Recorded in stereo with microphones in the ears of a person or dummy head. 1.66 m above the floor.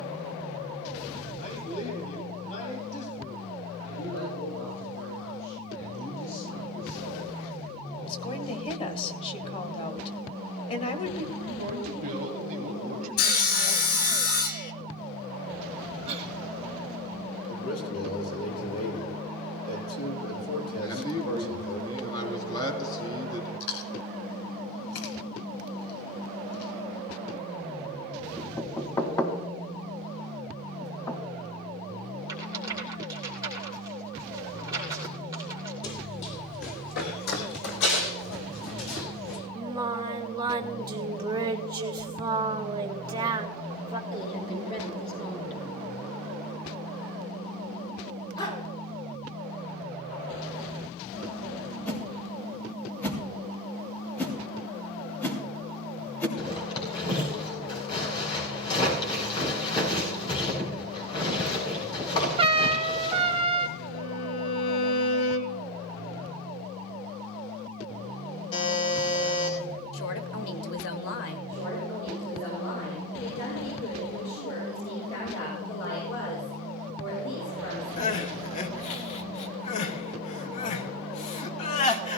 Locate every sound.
1.4 s a man speaking: 40° left (ahead or behind), 3 m
3.8 s a man speaking: 75° left (ahead or behind), 7 m
8.1 s a woman speaking: 35° left (ahead or behind), 1.8 m
11.3 s a man speaking: 45° right (ahead or behind), 2.5 m
13.2 s sawing: 55° left (ahead or behind), 0.7 m
16.1 s a cough: 35° right (ahead or behind), 2.5 m
17.5 s a man speaking: 90° left, 6.5 m
20.8 s a man speaking: 25° left (ahead or behind), 3.5 m
23.6 s chewing: 60° left (ahead or behind), 3 m
28.4 s knocking: 20° left (ahead or behind), 1.8 m
32.3 s a rattle: 20° right (ahead or behind), 3 m
35.8 s running footsteps: 25° left (ahead or behind), 2 m; by 39.4 s 75° left (ahead or behind), 6.5 m
39.5 s singing: 25° right (ahead or behind), 0.7 m
44.1 s a woman speaking: 30° left (ahead or behind), 7.5 m
48.4 s a dog barking: 25° left (ahead or behind), 2.5 m
51.9 s a whoosh: 10° left (ahead or behind), 3 m
56.4 s a zipper: 25° left (ahead or behind), 6.5 m
62.4 s a trumpet: 30° right (ahead or behind), 0.5 m
63.8 s a violin: 80° left, 1.4 m
68.5 s a buzzer: 30° left (ahead or behind), 4 m
69.9 s a woman speaking: 80° left, 1.4 m
71.5 s a woman speaking: 65° left (ahead or behind), 6.5 m
78.0 s crying: 40° left (ahead or behind), 0.9 m